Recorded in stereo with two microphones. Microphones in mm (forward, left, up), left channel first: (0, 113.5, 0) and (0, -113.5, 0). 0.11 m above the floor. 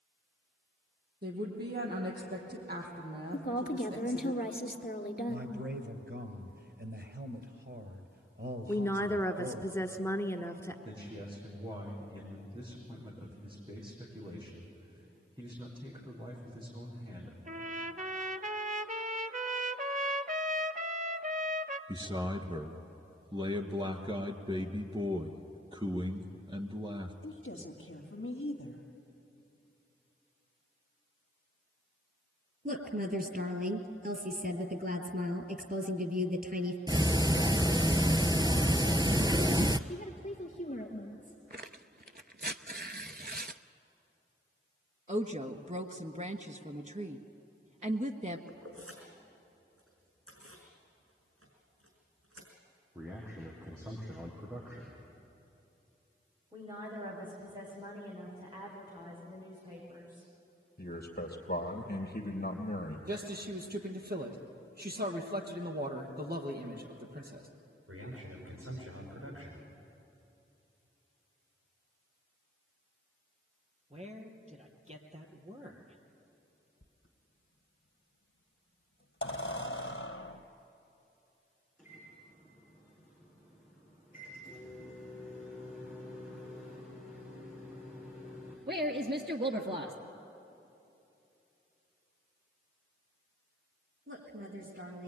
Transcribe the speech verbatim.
They would be an unexpected aftermath. Look all together until Rice is thoroughly done. My brave are gone, and the helmet hard. All we neither of us possess money enough to... Did she ask him why, in the disappointment of his base speculation, he does not take her life with his own hand? Beside her lay a black-eyed baby boy, cooing and laughing. He doesn't care for me either. Look, Mother's darling, Elsie said with a glad smile, exposing to view the tiny... She had a playful humor at moments. Ojo broke some branches from a tree, and with them... Reaction of consumption on production. We neither of us possess money enough to advertise in the newspapers. Years passed by, and he did not marry. Just as she was stooping to fill it, she saw reflected in the water the lovely image of the princess. Reaction of consumption on production. Where did I get that word? Where is Mister Wilberfloss? Look, Mother's darling.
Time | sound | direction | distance
1.2 | a woman speaking | 45° right (ahead or behind) | 4.5 m
3.3 | a woman speaking | 45° left (ahead or behind) | 1.6 m
5.3 | a man speaking | 50° right (ahead or behind) | 2.5 m
8.7 | a woman speaking | 10° left (ahead or behind) | 1.3 m
10.8 | a man speaking | 20° right (ahead or behind) | 7 m
17.5 | a trumpet | 35° right (ahead or behind) | 0.7 m
21.9 | a man speaking | 20° right (ahead or behind) | 1.9 m
27.2 | a woman speaking | 60° left (ahead or behind) | 2.5 m
32.6 | a woman speaking | 40° right (ahead or behind) | 2 m
36.9 | ticking | 20° right (ahead or behind) | 0.7 m
39.9 | a woman speaking | 35° left (ahead or behind) | 2 m
41.5 | tearing paper | 45° right (ahead or behind) | 0.6 m
45.1 | a woman speaking | 30° right (ahead or behind) | 1.3 m
48.5 | keys jangling | 75° right (ahead or behind) | 5.5 m
53.0 | a man speaking | 10° right (ahead or behind) | 4 m
56.5 | a woman speaking | 20° right (ahead or behind) | 8.5 m
60.8 | a man speaking | 45° left (ahead or behind) | 3 m
63.1 | a man speaking | 45° right (ahead or behind) | 3 m
67.9 | a man speaking | 80° right | 8.5 m
73.9 | a man speaking | 30° right (ahead or behind) | 3 m
76.8 | a squeak | 60° left (ahead or behind) | 1.7 m
81.8 | a microwave | 10° right (ahead or behind) | 6.5 m
88.7 | a woman speaking | 45° right (ahead or behind) | 1.6 m
94.1 | a woman speaking | 60° right (ahead or behind) | 5.5 m